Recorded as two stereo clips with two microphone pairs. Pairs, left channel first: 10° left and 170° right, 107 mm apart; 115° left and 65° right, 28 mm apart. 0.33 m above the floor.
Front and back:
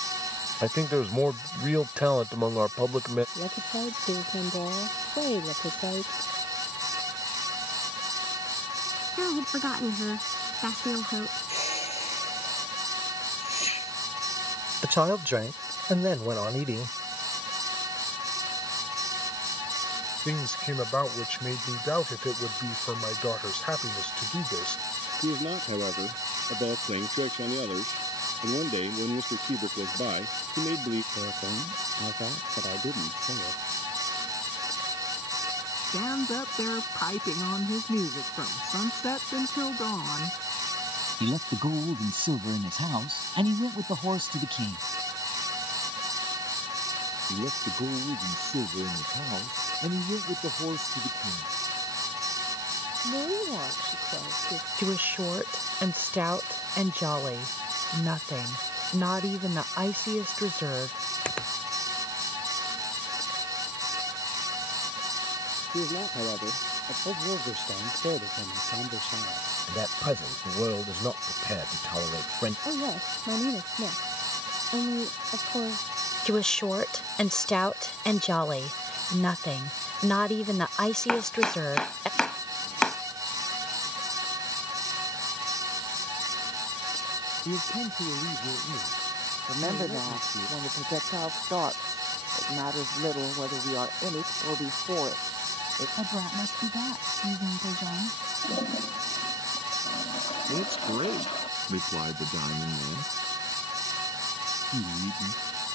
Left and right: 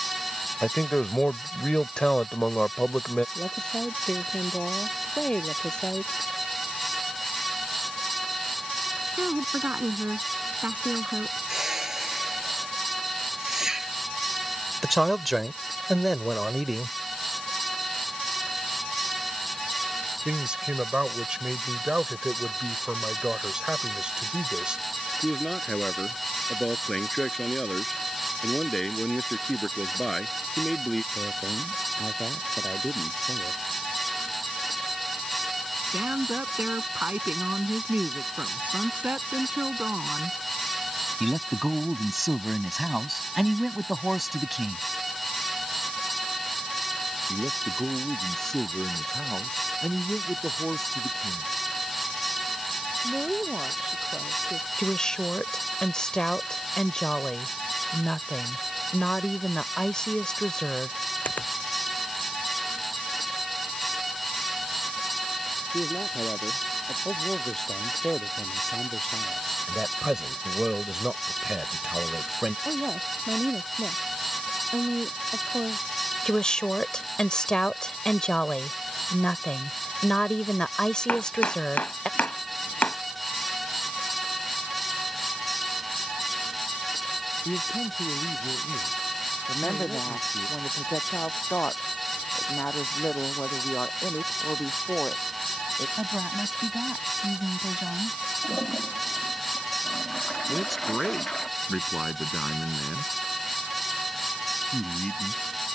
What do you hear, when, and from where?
0.6 s a man speaking: 125° left
3.4 s a woman speaking: 55° left
9.2 s a woman speaking: 80° right
11.5 s a whoosh: 5° left
14.8 s a man speaking: 155° right
20.2 s a man speaking: 60° right
25.2 s a man speaking: 170° right
31.1 s a man speaking: 165° right
35.9 s a woman speaking: 45° right
41.2 s a man speaking: 155° right
47.3 s a man speaking: 175° right
53.0 s a woman speaking: 125° right
54.8 s a woman speaking: 145° left
61.2 s a finger snap: 90° left
65.7 s a man speaking: 65° left
67.0 s a man speaking: 175° right
69.7 s a man speaking: 115° right
72.7 s a woman speaking: 105° right
76.2 s a woman speaking: 90° left
81.1 s chopping: 95° left
87.5 s a man speaking: 35° left
89.5 s a woman speaking: 135° left
96.0 s a woman speaking: 125° right
98.4 s a toilet flushing: 45° left
100.5 s a man speaking: 155° right
104.7 s a man speaking: 165° left